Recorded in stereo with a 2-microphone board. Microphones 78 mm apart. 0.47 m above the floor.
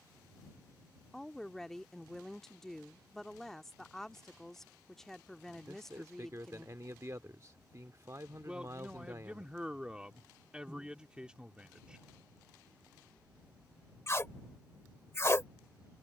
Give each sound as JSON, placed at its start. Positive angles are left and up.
{"t": 1.1, "sound": "a woman speaking", "side_deg": 5}
{"t": 5.7, "sound": "a man speaking", "side_deg": -40}
{"t": 8.4, "sound": "a man speaking", "side_deg": -10}
{"t": 14.1, "sound": "tape being pulled", "side_deg": 35}